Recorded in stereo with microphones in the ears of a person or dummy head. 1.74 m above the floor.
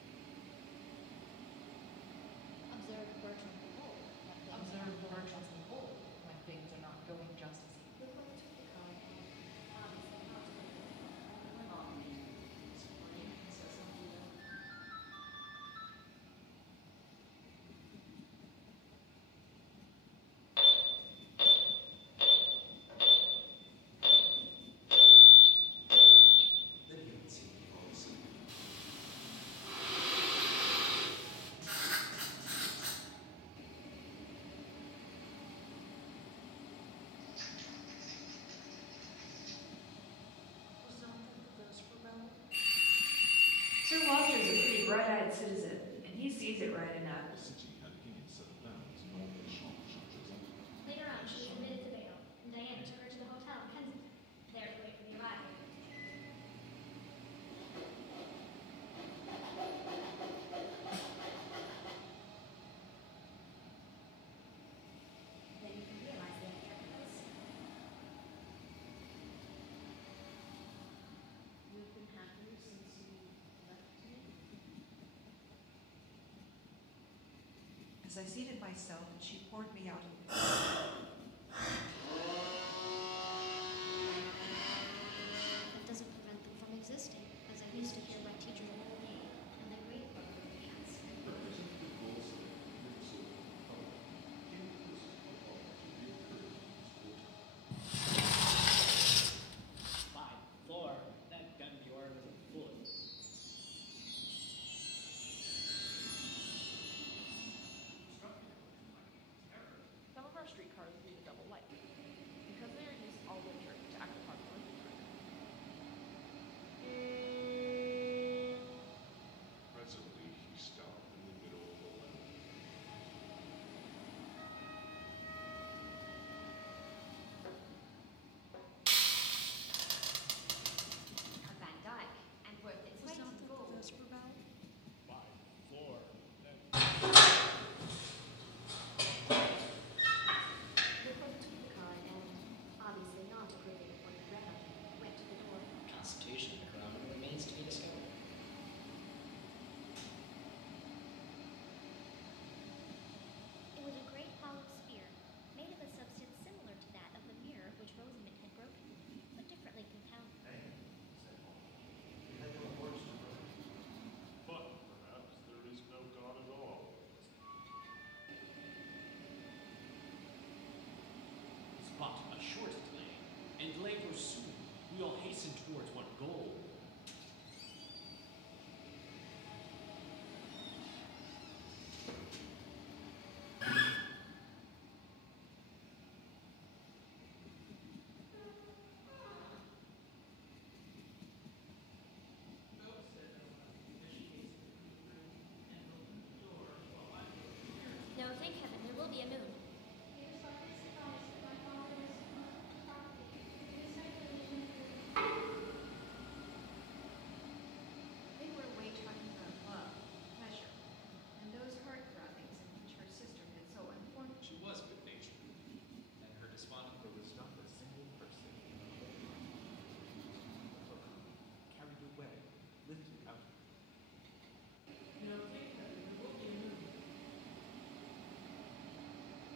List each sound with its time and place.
2.7 s a woman speaking: 20° left (ahead or behind), 1.0 m
4.5 s a woman speaking: 10° right (ahead or behind), 1.9 m
8.0 s a woman speaking: 70° left (ahead or behind), 1.5 m
11.4 s a woman speaking: 50° left (ahead or behind), 1.9 m
14.4 s a ringtone: 55° left (ahead or behind), 1.5 m
20.6 s an alarm: 85° left, 1.8 m
26.9 s a man speaking: 60° left (ahead or behind), 1.5 m
28.5 s breathing: 10° right (ahead or behind), 2 m
31.6 s writing: 5° right (ahead or behind), 1.2 m
37.2 s scissors: 45° right (ahead or behind), 1.1 m
40.8 s a woman speaking: 20° right (ahead or behind), 1.1 m
42.5 s a phone ringing: 25° left (ahead or behind), 0.6 m
43.8 s a woman speaking: 10° right (ahead or behind), 1.9 m
47.3 s a man speaking: 20° left (ahead or behind), 0.9 m
50.8 s a woman speaking: 65° left (ahead or behind), 1.1 m
55.7 s a microwave: 55° left (ahead or behind), 1.7 m
57.5 s sawing: 15° left (ahead or behind), 2 m
60.9 s a snare drum: 40° left (ahead or behind), 0.9 m
65.5 s a woman speaking: 15° left (ahead or behind), 0.8 m
71.7 s a woman speaking: 20° left (ahead or behind), 0.7 m
78.0 s a woman speaking: 10° left (ahead or behind), 0.7 m
80.3 s a gasp: 25° right (ahead or behind), 2.0 m
81.9 s a blender: 40° left (ahead or behind), 1.5 m
85.7 s a woman speaking: 70° left (ahead or behind), 0.7 m
87.7 s a woman speaking: 5° right (ahead or behind), 3 m
91.2 s a man speaking: 35° right (ahead or behind), 0.7 m
97.7 s a sliding door: 35° left (ahead or behind), 0.5 m
100.1 s a man speaking: 10° left (ahead or behind), 1.1 m
102.8 s a chime: 20° left (ahead or behind), 0.7 m
108.0 s a man speaking: 15° left (ahead or behind), 1.9 m
110.2 s a woman speaking: 5° left (ahead or behind), 0.5 m
116.8 s a violin: 30° right (ahead or behind), 0.7 m
119.7 s a man speaking: 5° left (ahead or behind), 2 m
124.4 s a flute: 20° right (ahead or behind), 0.7 m
127.5 s a snare drum: 50° left (ahead or behind), 0.5 m
128.9 s frying: 30° right (ahead or behind), 0.7 m
131.5 s a woman speaking: 5° left (ahead or behind), 1.3 m
133.0 s a woman speaking: 80° left, 0.5 m
135.1 s a man speaking: 40° left (ahead or behind), 0.6 m
136.7 s a dog barking: 25° left (ahead or behind), 2.5 m
141.0 s a woman speaking: 55° right (ahead or behind), 0.9 m
145.8 s a man speaking: 35° left (ahead or behind), 1.6 m
149.9 s a squeak: 35° left (ahead or behind), 2.5 m
153.8 s a woman speaking: 5° left (ahead or behind), 0.6 m
160.4 s a man speaking: 10° left (ahead or behind), 3 m
164.5 s a man speaking: 5° right (ahead or behind), 1.6 m
167.4 s a flute: 35° left (ahead or behind), 3 m
171.8 s a man speaking: 35° right (ahead or behind), 0.8 m
177.1 s a squeak: 25° left (ahead or behind), 2 m
183.6 s a guitar: 45° left (ahead or behind), 0.5 m
188.3 s a squeak: 40° left (ahead or behind), 1.5 m
192.8 s a woman speaking: 30° left (ahead or behind), 3 m
198.2 s a woman speaking: 45° left (ahead or behind), 0.7 m
200.2 s a woman speaking: 15° right (ahead or behind), 1.9 m
205.1 s knocking: 50° right (ahead or behind), 0.8 m
208.4 s a woman speaking: centre (ahead or behind), 1.3 m
214.4 s a man speaking: 60° left (ahead or behind), 1.9 m
217.0 s a man speaking: 15° left (ahead or behind), 1.2 m
225.2 s a woman speaking: 60° left (ahead or behind), 1.4 m